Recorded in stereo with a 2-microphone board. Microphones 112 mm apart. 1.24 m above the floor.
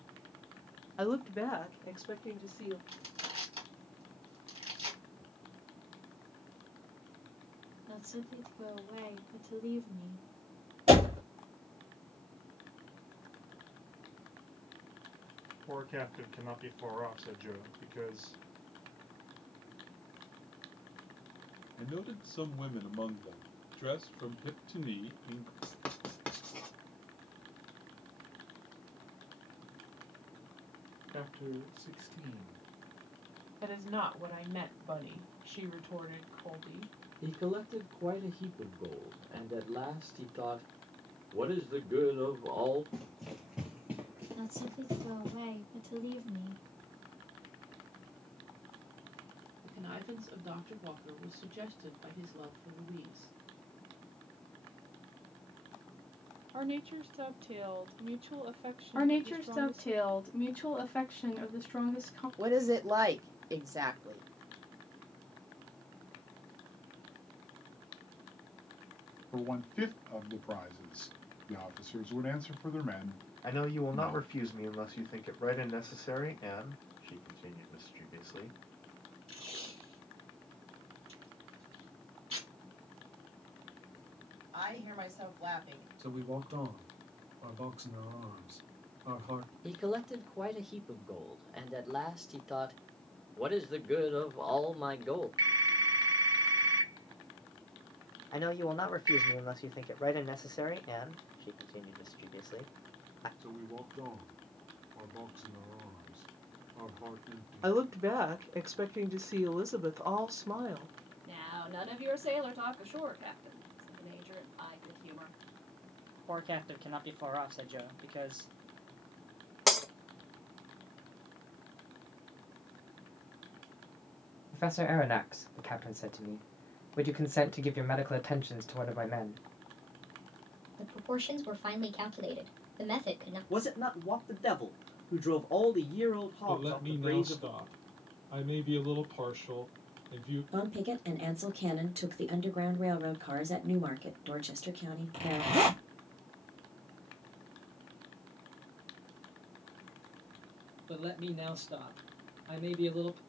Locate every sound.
1.0 s a woman speaking: 10° right (ahead or behind), 0.6 m; by 2.8 s 55° left (ahead or behind), 1.5 m
2.9 s crushing: 70° right (ahead or behind), 2 m
7.9 s a woman speaking: 75° right (ahead or behind), 1.8 m
10.9 s a door slam: 70° right (ahead or behind), 1.3 m
15.7 s a man speaking: 15° right (ahead or behind), 0.7 m
21.8 s a man speaking: 50° left (ahead or behind), 0.8 m
25.6 s writing: 10° left (ahead or behind), 0.8 m
31.1 s a man speaking: 80° right, 1.4 m
33.6 s a woman speaking: 80° right, 1.9 m
37.2 s a man speaking: 35° right (ahead or behind), 0.9 m
42.9 s running footsteps: 5° left (ahead or behind), 1.5 m; by 45.4 s 45° right (ahead or behind), 1.7 m
44.4 s a woman speaking: 60° right (ahead or behind), 2 m
49.6 s a woman speaking: 85° right, 1.1 m
56.5 s a woman speaking: 60° right (ahead or behind), 0.5 m
59.0 s a woman speaking: 15° left (ahead or behind), 0.7 m
62.4 s a woman speaking: 35° right (ahead or behind), 0.7 m
69.3 s a man speaking: 10° left (ahead or behind), 1.0 m
73.4 s a man speaking: 40° left (ahead or behind), 1.2 m
79.3 s tape being pulled: 75° right (ahead or behind), 1.8 m
84.5 s a woman speaking: 65° right (ahead or behind), 2 m
86.0 s a man speaking: 90° right, 1.8 m
89.6 s a man speaking: 5° right (ahead or behind), 0.9 m
95.4 s a phone ringing: 40° right (ahead or behind), 1.0 m
98.3 s a man speaking: 40° left (ahead or behind), 0.5 m
103.4 s a man speaking: 25° right (ahead or behind), 0.9 m
107.6 s a woman speaking: 25° right (ahead or behind), 0.7 m
111.3 s a woman speaking: 70° right (ahead or behind), 1.1 m
116.3 s a man speaking: 50° right (ahead or behind), 0.5 m
119.7 s breaking glass: centre (ahead or behind), 0.6 m
124.5 s a man speaking: 20° left (ahead or behind), 0.7 m
130.8 s a woman speaking: 60° right (ahead or behind), 1.5 m
133.5 s a man speaking: 70° left (ahead or behind), 0.7 m
136.5 s a man speaking: 70° right (ahead or behind), 2 m
140.5 s a woman speaking: 75° right (ahead or behind), 1.3 m
145.1 s a zipper: 70° right (ahead or behind), 1.2 m
150.9 s a man speaking: 90° right, 0.7 m